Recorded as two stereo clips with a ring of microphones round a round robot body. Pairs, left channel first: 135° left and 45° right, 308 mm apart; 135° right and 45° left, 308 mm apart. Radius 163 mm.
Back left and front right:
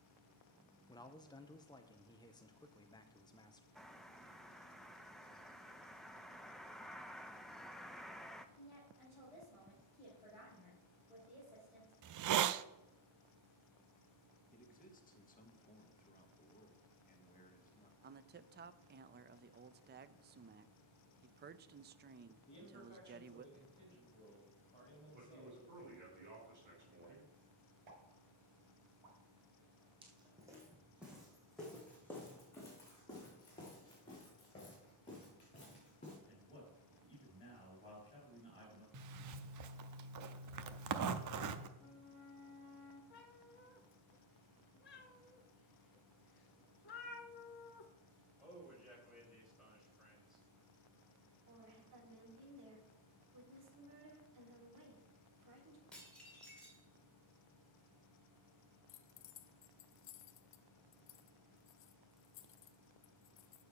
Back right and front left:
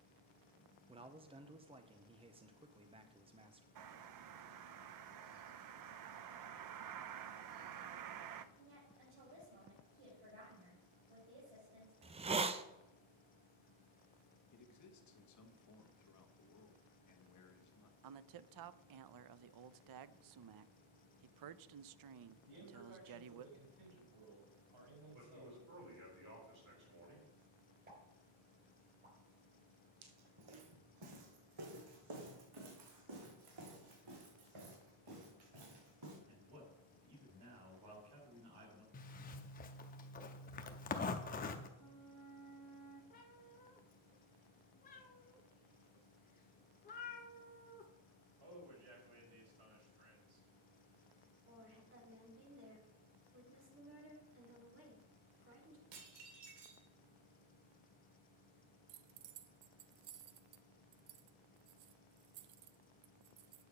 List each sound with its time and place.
0.9 s a man speaking: 80° left, 0.7 m
3.8 s a bird: 45° left, 0.7 m
8.6 s a woman speaking: 35° left, 5 m
12.0 s a hiss: 25° right, 0.5 m
14.5 s a man speaking: 160° right, 1.6 m
18.0 s a man speaking: 15° left, 0.5 m
22.4 s a man speaking: 60° left, 6 m
25.1 s a man speaking: 10° left, 4 m
27.9 s a pop: 20° right, 3 m
30.0 s footsteps: 30° left, 2 m; by 36.2 s 65° left, 6 m
36.3 s a man speaking: 60° left, 5.5 m
38.9 s a zipper: 75° right, 0.6 m
41.8 s a flute: 10° right, 4 m
43.1 s a cat meowing: 175° left, 1.1 m
48.4 s a man speaking: 45° left, 5 m
51.5 s a woman speaking: 10° right, 4 m
55.9 s dishes clattering: 50° left, 2.5 m
58.9 s keys jangling: 80° left, 0.6 m